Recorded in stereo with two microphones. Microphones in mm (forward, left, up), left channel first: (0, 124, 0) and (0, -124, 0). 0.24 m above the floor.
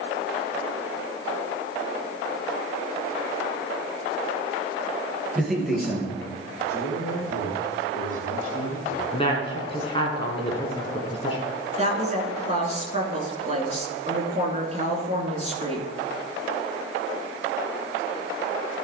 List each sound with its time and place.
5.3 s a man speaking: centre (ahead or behind), 4 m
6.7 s a man speaking: 60° left (ahead or behind), 4 m
9.1 s a woman speaking: 20° left (ahead or behind), 3 m
11.8 s a woman speaking: 30° right (ahead or behind), 2.5 m